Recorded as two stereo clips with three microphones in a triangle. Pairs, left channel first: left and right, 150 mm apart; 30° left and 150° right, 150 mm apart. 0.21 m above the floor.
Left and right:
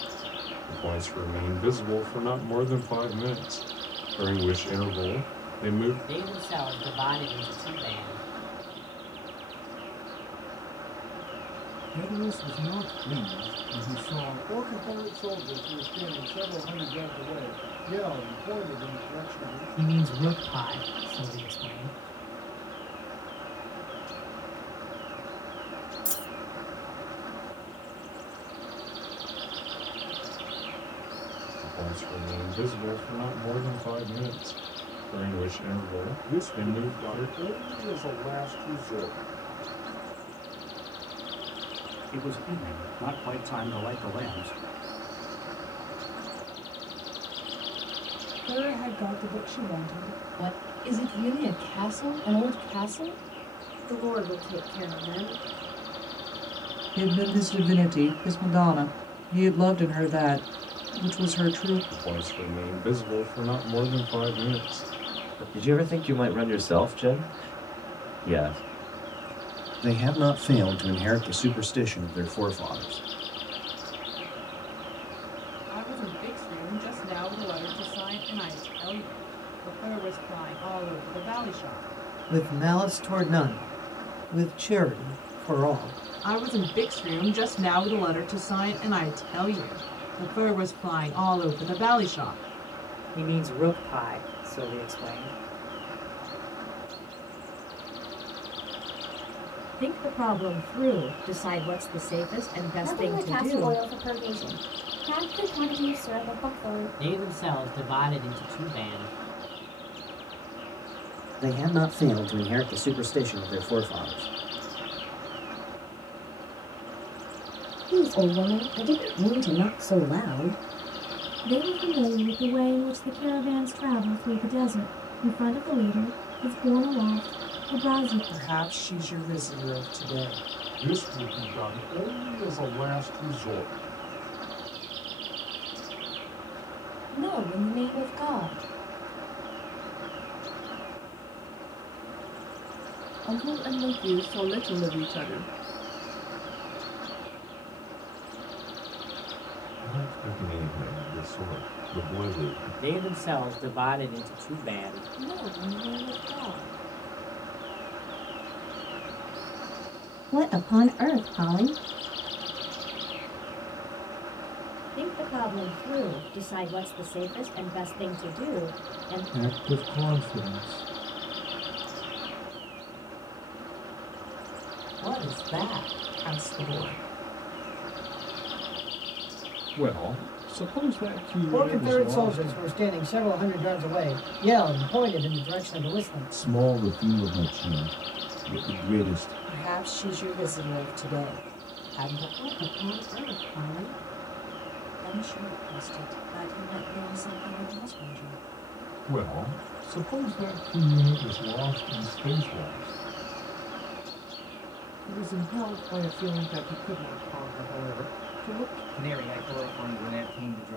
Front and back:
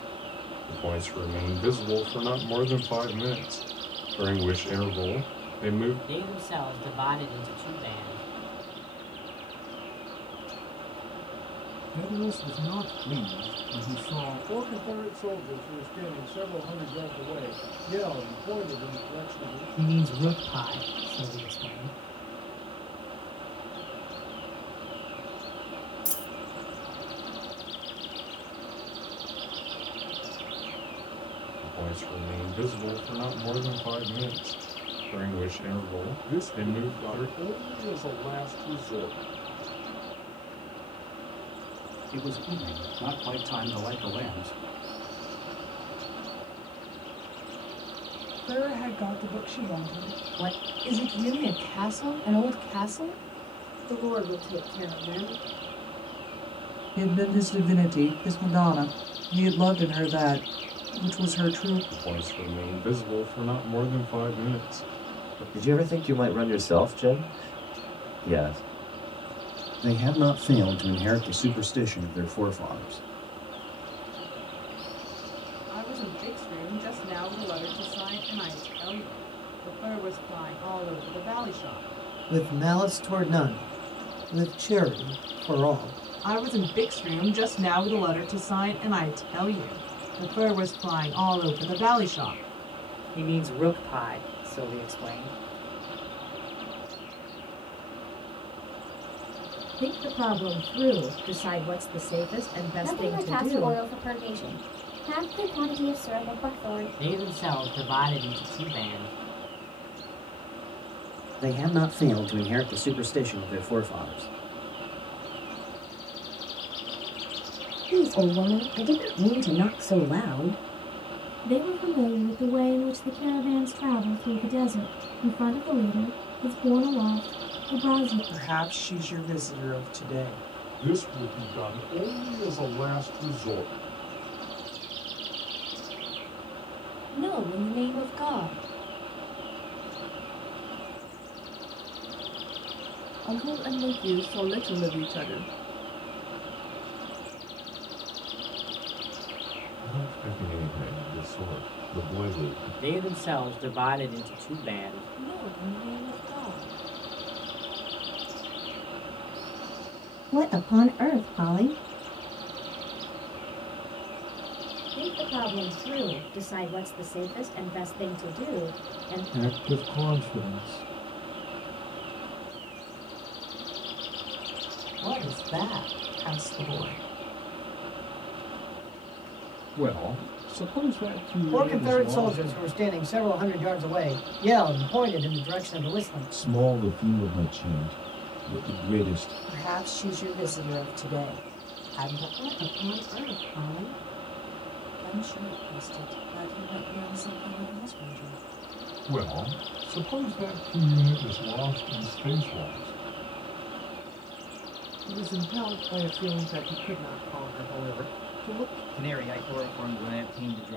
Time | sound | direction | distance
0.7 | a man speaking | 140° left | 1.5 m
6.1 | a man speaking | 120° right | 1.6 m
11.9 | a man speaking | 90° left | 1.9 m
14.5 | a man speaking | 155° right | 1.0 m
19.8 | a man speaking | straight behind | 1.9 m
26.1 | a dropped coin | 150° left | 1.4 m
31.6 | a man speaking | 80° right | 1.5 m
36.3 | a man speaking | 55° left | 1.1 m
42.1 | a man speaking | 160° left | 1.3 m
48.5 | a woman speaking | 85° right | 1.2 m
50.4 | a woman speaking | 115° left | 1.6 m
53.9 | a woman speaking | 165° left | 1.6 m
57.0 | a woman speaking | 165° right | 1.1 m
61.9 | a man speaking | 175° right | 1.3 m
65.5 | a man speaking | 155° right | 1.2 m
69.8 | a man speaking | straight behind | 1.2 m
75.7 | a woman speaking | 160° left | 2 m
82.3 | a man speaking | 160° right | 1.0 m
86.2 | a woman speaking | 150° left | 2 m
93.2 | a man speaking | 110° right | 1.2 m
99.8 | a woman speaking | 170° left | 1.8 m
102.8 | a woman speaking | 135° left | 1.9 m
107.0 | a man speaking | 95° left | 2 m
111.4 | a man speaking | 110° right | 1.0 m
117.9 | a woman speaking | 75° left | 1.0 m
121.5 | a woman speaking | 115° right | 1.7 m
128.3 | a woman speaking | 100° left | 1.4 m
130.8 | a man speaking | 140° right | 1.4 m
137.1 | a woman speaking | 135° right | 1.7 m
143.2 | a woman speaking | 155° left | 1.0 m
149.8 | a man speaking | 150° left | 1.8 m
152.8 | a man speaking | 115° right | 1.0 m
155.2 | a woman speaking | 160° right | 1.2 m
160.3 | a woman speaking | 165° right | 1.1 m
165.0 | a woman speaking | 75° left | 1.8 m
169.3 | a man speaking | 65° left | 1.2 m
175.0 | a woman speaking | 160° left | 1.6 m
179.8 | a man speaking | straight behind | 1.1 m
181.5 | a man speaking | 120° left | 1.5 m
186.3 | a man speaking | 155° right | 1.8 m
189.5 | a woman speaking | 80° left | 1.3 m
192.4 | a woman speaking | 150° left | 1.7 m
195.0 | a woman speaking | 170° left | 1.9 m
199.1 | a man speaking | 135° left | 2.0 m
205.1 | a woman speaking | 150° left | 1.0 m
208.9 | a man speaking | 50° right | 1.8 m